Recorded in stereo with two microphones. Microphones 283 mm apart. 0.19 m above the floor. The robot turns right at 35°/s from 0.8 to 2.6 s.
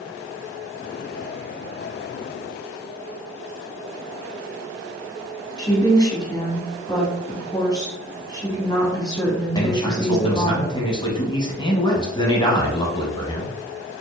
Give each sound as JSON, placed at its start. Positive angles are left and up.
{"t": 5.6, "sound": "a woman speaking", "side_deg": 15, "distance_m": 1.1}
{"t": 9.5, "sound": "a man speaking", "side_deg": 15, "distance_m": 1.1}